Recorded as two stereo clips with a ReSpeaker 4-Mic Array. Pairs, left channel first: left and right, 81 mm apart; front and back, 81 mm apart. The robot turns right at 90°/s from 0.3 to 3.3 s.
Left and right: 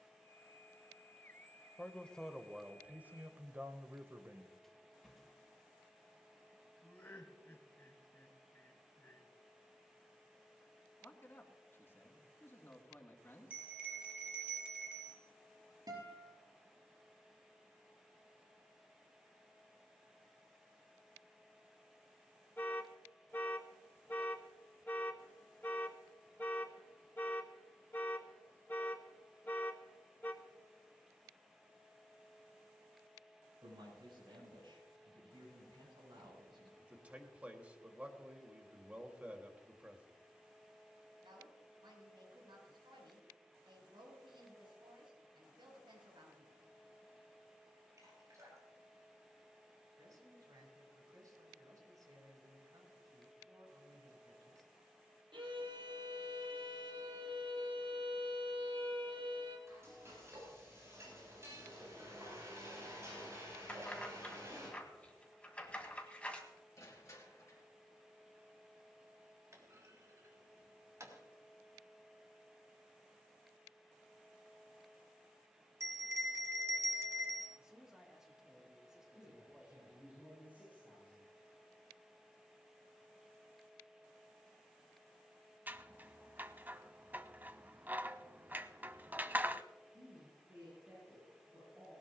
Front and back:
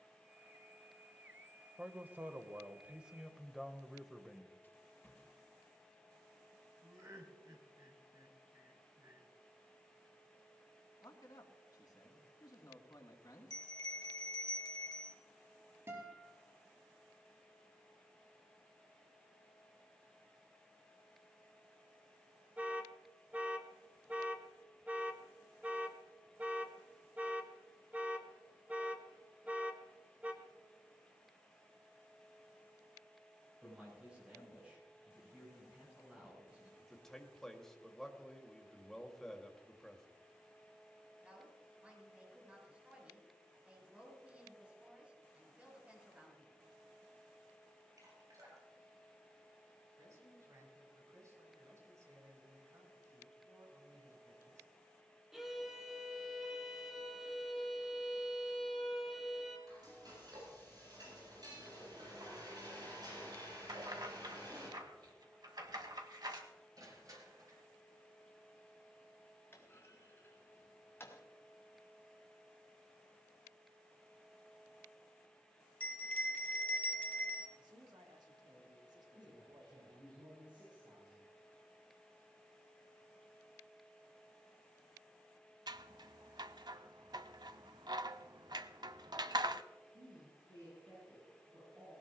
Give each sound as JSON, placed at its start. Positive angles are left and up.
{"t": 1.8, "sound": "a man speaking", "azimuth_deg": 130, "distance_m": 1.0}
{"t": 4.6, "sound": "a rattle", "azimuth_deg": 10, "distance_m": 1.2}
{"t": 6.8, "sound": "laughter", "azimuth_deg": 150, "distance_m": 1.6}
{"t": 11.0, "sound": "a man speaking", "azimuth_deg": 30, "distance_m": 2.5}
{"t": 13.5, "sound": "a bell", "azimuth_deg": -20, "distance_m": 1.3}
{"t": 15.9, "sound": "a guitar", "azimuth_deg": -125, "distance_m": 4.0}
{"t": 22.6, "sound": "an alarm", "azimuth_deg": 130, "distance_m": 1.3}
{"t": 33.6, "sound": "a man speaking", "azimuth_deg": -105, "distance_m": 7.0}
{"t": 36.8, "sound": "a man speaking", "azimuth_deg": -70, "distance_m": 1.4}
{"t": 41.2, "sound": "a woman speaking", "azimuth_deg": -105, "distance_m": 6.5}
{"t": 48.0, "sound": "dripping", "azimuth_deg": -140, "distance_m": 6.5}
{"t": 50.0, "sound": "a man speaking", "azimuth_deg": -130, "distance_m": 5.0}
{"t": 55.3, "sound": "a violin", "azimuth_deg": -95, "distance_m": 1.9}
{"t": 59.7, "sound": "frying", "azimuth_deg": -145, "distance_m": 8.5}
{"t": 63.7, "sound": "keys jangling", "azimuth_deg": 160, "distance_m": 1.7}
{"t": 66.8, "sound": "crushing", "azimuth_deg": 140, "distance_m": 3.0}
{"t": 69.5, "sound": "a clunk", "azimuth_deg": -50, "distance_m": 2.5}
{"t": 75.8, "sound": "a bell", "azimuth_deg": -60, "distance_m": 0.9}
{"t": 77.6, "sound": "a man speaking", "azimuth_deg": -170, "distance_m": 3.0}
{"t": 79.2, "sound": "a man speaking", "azimuth_deg": -160, "distance_m": 8.0}
{"t": 85.7, "sound": "scissors", "azimuth_deg": -155, "distance_m": 0.6}
{"t": 89.9, "sound": "a woman speaking", "azimuth_deg": -155, "distance_m": 8.5}